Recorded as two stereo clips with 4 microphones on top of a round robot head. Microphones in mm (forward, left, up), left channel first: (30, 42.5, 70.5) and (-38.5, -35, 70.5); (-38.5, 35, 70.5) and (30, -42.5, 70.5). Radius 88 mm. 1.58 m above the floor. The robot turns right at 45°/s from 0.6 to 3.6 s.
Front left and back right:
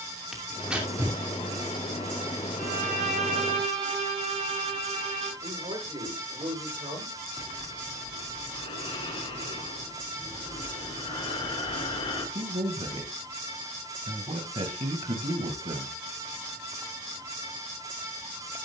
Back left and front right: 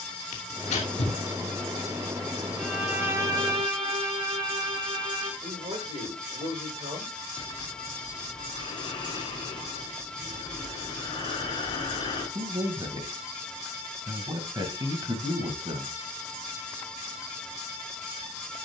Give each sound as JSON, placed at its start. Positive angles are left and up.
{"t": 0.3, "sound": "tearing paper", "azimuth_deg": 140, "distance_m": 2.0}
{"t": 2.6, "sound": "a violin", "azimuth_deg": -140, "distance_m": 2.0}
{"t": 5.4, "sound": "a man speaking", "azimuth_deg": -90, "distance_m": 6.5}
{"t": 7.4, "sound": "breathing", "azimuth_deg": 85, "distance_m": 4.5}
{"t": 12.3, "sound": "a man speaking", "azimuth_deg": -100, "distance_m": 2.5}